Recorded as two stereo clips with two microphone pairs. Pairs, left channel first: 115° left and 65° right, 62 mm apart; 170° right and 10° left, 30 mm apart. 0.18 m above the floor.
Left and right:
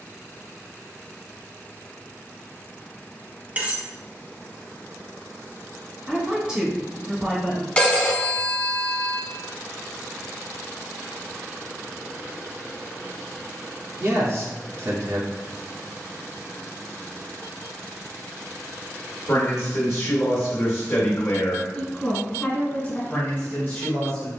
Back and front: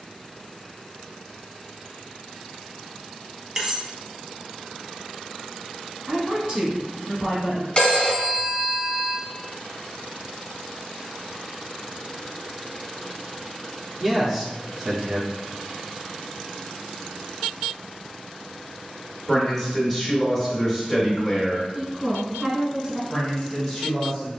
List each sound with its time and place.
3.6 s cutlery clinking: 40° right, 0.6 m
6.1 s a woman speaking: straight ahead, 1.8 m
7.8 s a phone ringing: 175° left, 0.7 m
14.0 s a man speaking: 60° right, 1.5 m
19.3 s a man speaking: 130° left, 1.9 m
21.8 s a woman speaking: 70° left, 1.3 m
23.1 s a man speaking: 115° left, 1.5 m